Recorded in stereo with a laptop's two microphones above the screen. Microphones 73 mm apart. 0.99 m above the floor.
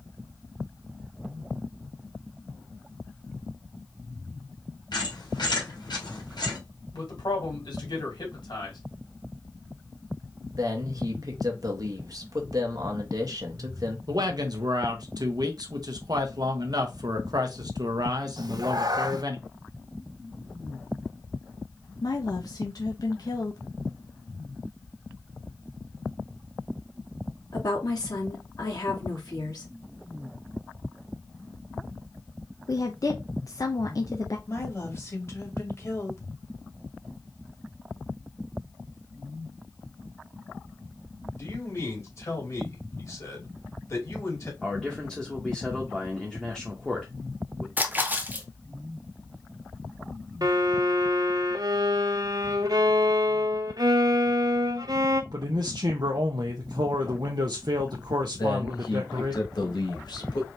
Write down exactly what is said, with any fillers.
But the problem is to get her hypnotized. Then he picked up the leaves, put them on a dish, and took them. The wagons were out two weeks, which is quite long enough for a crisis to arise in the love affair of any. My love seemed to have been killed. About my son, I have no fears. We have dipped somewhat into the back. My love seemed to have been killed. Do you mean to tell me, he said, that you intend... Our differences will be settled by an international court. With... But in this chamber only, the color of the windows failed to correspond then with the decoration. Then he picked up the leaves, put...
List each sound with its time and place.
4.9 s a squeak: 85° left, 2 m
6.9 s a man speaking: 75° left (ahead or behind), 2.5 m
10.6 s a man speaking: 55° right (ahead or behind), 1.2 m
14.1 s a man speaking: 65° right (ahead or behind), 0.9 m
18.4 s a cat meowing: 65° right (ahead or behind), 0.5 m
22.0 s a woman speaking: 60° left (ahead or behind), 0.7 m
27.5 s a woman speaking: 60° left (ahead or behind), 2.5 m
32.7 s a woman speaking: 50° left (ahead or behind), 0.6 m
34.5 s a woman speaking: 40° left (ahead or behind), 2.5 m
41.4 s a man speaking: 45° left (ahead or behind), 2.5 m
44.6 s a man speaking: centre (ahead or behind), 0.7 m
47.8 s a splash: 25° right (ahead or behind), 1.0 m
50.4 s a violin: 60° right (ahead or behind), 0.5 m
55.3 s a man speaking: 70° right (ahead or behind), 0.7 m
58.3 s a man speaking: 70° left (ahead or behind), 1.4 m